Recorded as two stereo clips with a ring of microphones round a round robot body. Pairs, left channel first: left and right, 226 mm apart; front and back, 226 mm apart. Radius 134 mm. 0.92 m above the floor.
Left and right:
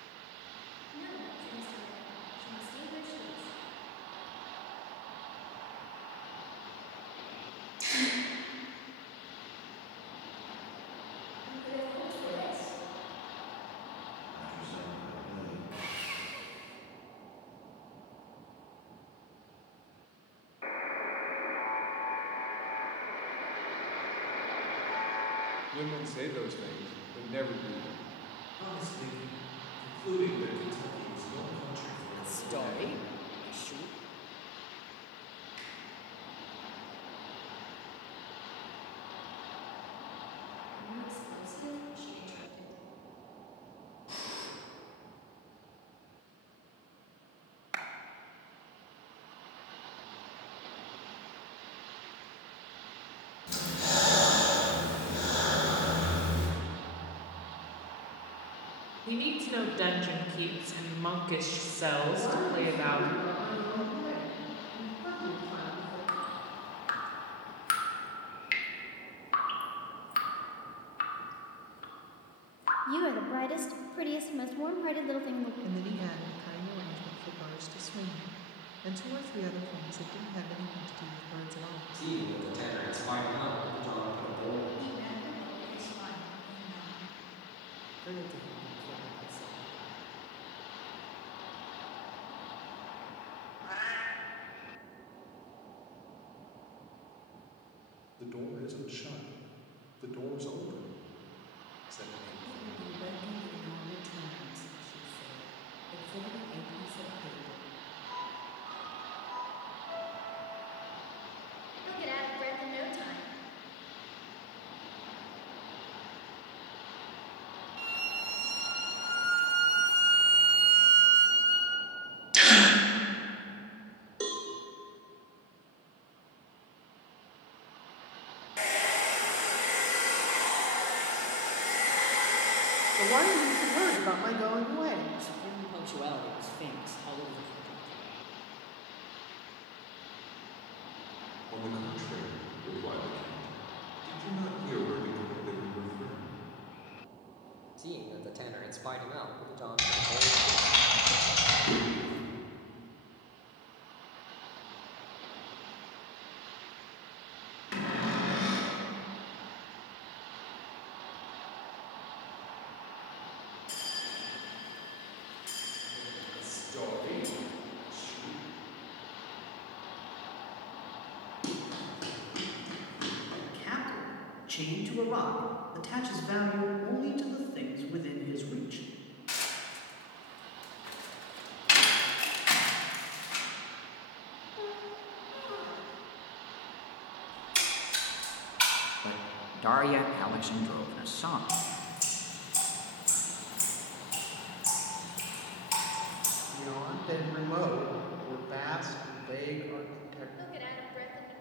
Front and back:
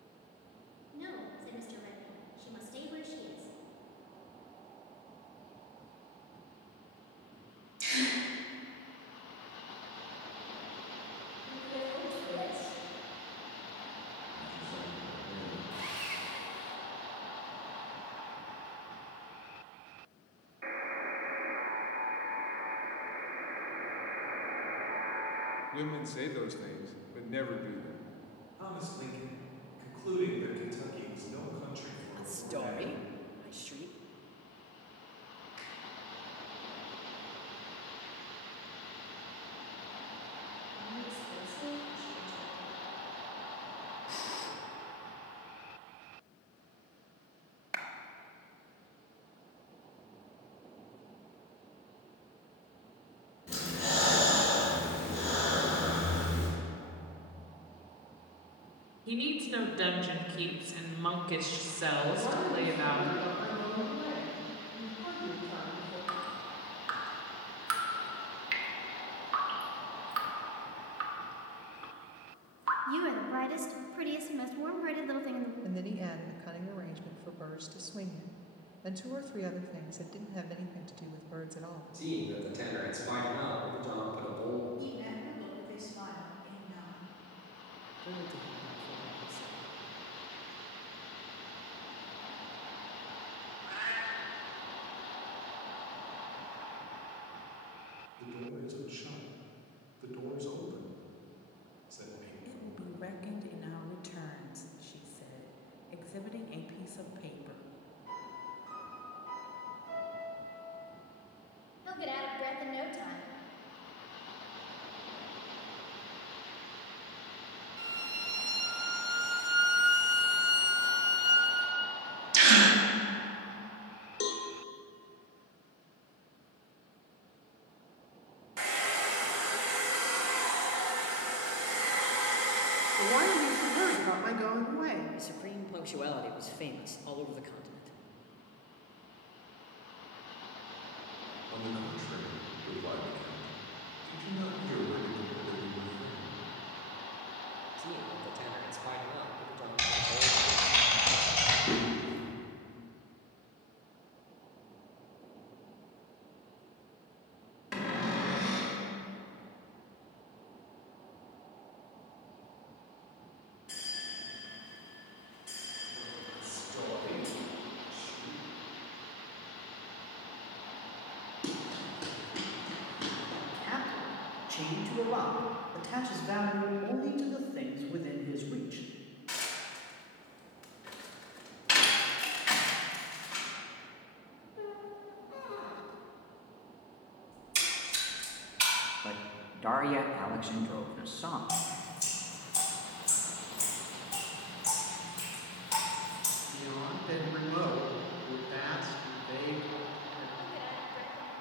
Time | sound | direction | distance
0.9 | a woman speaking | 135° left | 2 m
7.8 | a gasp | 165° right | 1.8 m
11.5 | a woman speaking | 140° left | 3 m
14.3 | a man speaking | 110° left | 2.0 m
15.7 | sawing | 175° right | 1.5 m
20.6 | a buzzer | 145° left | 0.7 m
25.7 | a man speaking | straight ahead | 0.7 m
28.6 | a man speaking | 155° left | 2.5 m
32.2 | a man speaking | 135° left | 0.7 m
35.6 | a finger snap | 145° left | 2.5 m
40.7 | a woman speaking | 120° left | 2.5 m
44.1 | breathing | 30° left | 0.8 m
47.7 | a clap | 130° right | 0.7 m
53.5 | breathing | 95° left | 2.5 m
59.1 | a woman speaking | 165° right | 0.9 m
62.1 | a woman speaking | 100° left | 1.8 m
66.1 | dripping | 145° left | 0.7 m
72.9 | a woman speaking | 160° left | 0.7 m
75.6 | a woman speaking | 110° right | 0.5 m
81.9 | a man speaking | 130° left | 2.5 m
84.8 | a woman speaking | 130° left | 2.5 m
88.0 | a man speaking | 20° left | 0.9 m
93.6 | a cat meowing | 165° left | 0.8 m
98.2 | a man speaking | straight behind | 1.6 m
102.5 | a woman speaking | 35° right | 0.8 m
108.1 | a piano | 135° left | 3 m
111.8 | a woman speaking | 65° left | 1.0 m
117.8 | a violin | 125° right | 0.7 m
122.3 | a gasp | 175° right | 0.6 m
124.2 | a cowbell | straight ahead | 0.6 m
128.6 | a hair dryer | 150° left | 0.6 m
133.0 | a woman speaking | 160° right | 0.7 m
135.2 | a man speaking | 35° right | 0.7 m
141.5 | a man speaking | 165° left | 2.5 m
147.8 | a man speaking | 150° right | 0.8 m
149.8 | typing on a keyboard | 100° left | 1.9 m
151.6 | a drawer | 85° left | 2.0 m
157.7 | a cupboard door | 90° left | 1.4 m
163.7 | a bell | 95° left | 0.7 m
166.3 | a man speaking | 165° left | 2 m
171.4 | running footsteps | 135° left | 2.5 m
173.5 | a man speaking | 105° left | 1.5 m
179.3 | dishes clattering | 85° left | 0.9 m
184.6 | a squeak | 50° left | 0.6 m
187.3 | a splash | 175° left | 1.7 m
189.0 | a man speaking | 95° left | 0.6 m
191.5 | dripping | 85° left | 3 m
196.5 | a woman speaking | 165° right | 1.3 m
200.4 | a woman speaking | 45° left | 0.8 m